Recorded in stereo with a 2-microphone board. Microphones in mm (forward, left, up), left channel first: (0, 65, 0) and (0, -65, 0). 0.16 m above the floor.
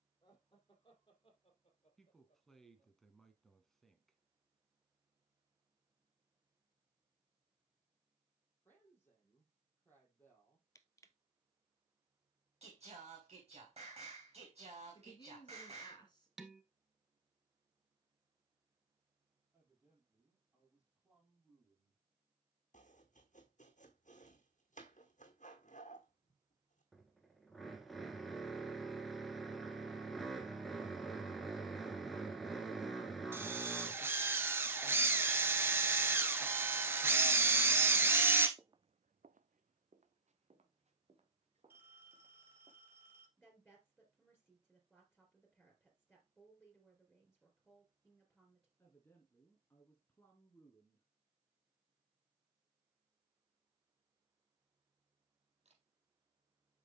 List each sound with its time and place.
0.2 s laughter: 35° left (ahead or behind), 4.5 m; by 2.9 s 60° left (ahead or behind), 2 m
2.0 s a man speaking: 5° left (ahead or behind), 1.3 m
8.7 s a woman speaking: 15° left (ahead or behind), 4.5 m
10.8 s crushing: 25° left (ahead or behind), 0.6 m
12.6 s singing: 55° right (ahead or behind), 3.5 m
14.9 s a woman speaking: 35° left (ahead or behind), 2 m
16.4 s dishes clattering: 5° right (ahead or behind), 1.5 m
19.5 s a man speaking: 10° right (ahead or behind), 6 m
22.7 s chopping: 70° left (ahead or behind), 1.4 m
26.9 s a drill: centre (ahead or behind), 1.2 m
33.3 s a drill: 20° right (ahead or behind), 1.3 m
38.6 s footsteps: 20° right (ahead or behind), 0.5 m; by 42.7 s 50° right (ahead or behind), 3.5 m
41.7 s a phone ringing: 15° right (ahead or behind), 2.5 m
43.4 s a woman speaking: centre (ahead or behind), 3 m
48.8 s a man speaking: 20° left (ahead or behind), 1.4 m
55.6 s a camera shutter: 55° right (ahead or behind), 3.5 m